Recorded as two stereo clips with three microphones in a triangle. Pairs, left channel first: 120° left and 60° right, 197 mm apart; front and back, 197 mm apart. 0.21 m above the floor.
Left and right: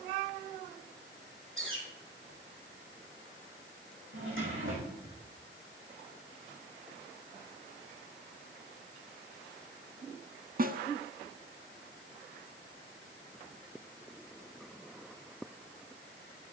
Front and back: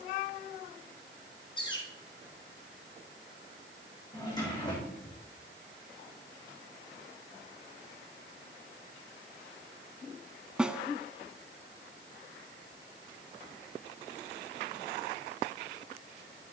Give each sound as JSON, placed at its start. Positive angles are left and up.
{"t": 1.6, "sound": "a bird", "azimuth_deg": -65, "distance_m": 2.0}
{"t": 4.1, "sound": "a drawer", "azimuth_deg": -70, "distance_m": 3.5}
{"t": 10.6, "sound": "a snare drum", "azimuth_deg": -95, "distance_m": 0.6}